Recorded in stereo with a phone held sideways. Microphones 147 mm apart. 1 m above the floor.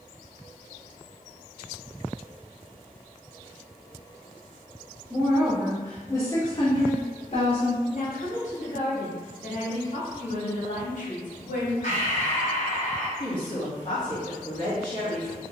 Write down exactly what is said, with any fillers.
Moreover, the six hundred thousand... Now come into the garden, and I can talk to you under the lime trees, where... You're so fascinated with the red cherries.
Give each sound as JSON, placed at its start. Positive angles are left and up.
{"t": 5.1, "sound": "a woman speaking", "side_deg": -15, "distance_m": 1.2}
{"t": 7.9, "sound": "a woman speaking", "side_deg": 55, "distance_m": 1.5}
{"t": 11.8, "sound": "breathing", "side_deg": 50, "distance_m": 0.9}
{"t": 13.2, "sound": "a woman speaking", "side_deg": 35, "distance_m": 1.1}